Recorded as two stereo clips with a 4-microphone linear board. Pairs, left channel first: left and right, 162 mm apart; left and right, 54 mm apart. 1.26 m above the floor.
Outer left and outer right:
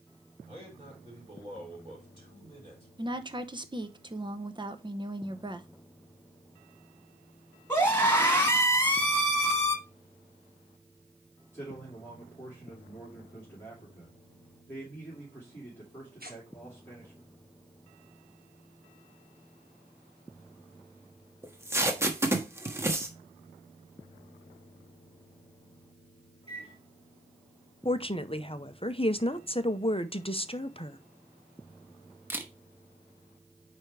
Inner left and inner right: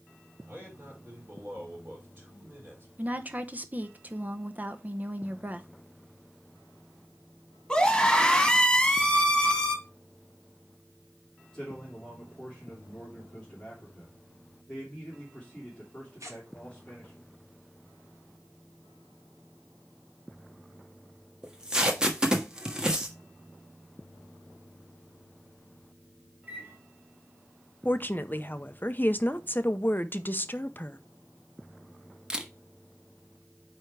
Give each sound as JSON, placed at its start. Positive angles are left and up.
{"t": 0.5, "sound": "a man speaking", "side_deg": -35, "distance_m": 4.5}
{"t": 3.0, "sound": "a woman speaking", "side_deg": -30, "distance_m": 0.8}
{"t": 7.7, "sound": "a scream", "side_deg": 15, "distance_m": 2.0}
{"t": 11.5, "sound": "a man speaking", "side_deg": 15, "distance_m": 2.5}
{"t": 16.2, "sound": "tearing paper", "side_deg": -65, "distance_m": 1.5}
{"t": 21.4, "sound": "tape being pulled", "side_deg": -15, "distance_m": 1.3}
{"t": 26.5, "sound": "a microwave", "side_deg": -35, "distance_m": 4.5}
{"t": 27.9, "sound": "a woman speaking", "side_deg": 35, "distance_m": 0.6}
{"t": 32.3, "sound": "a camera shutter", "side_deg": -15, "distance_m": 1.1}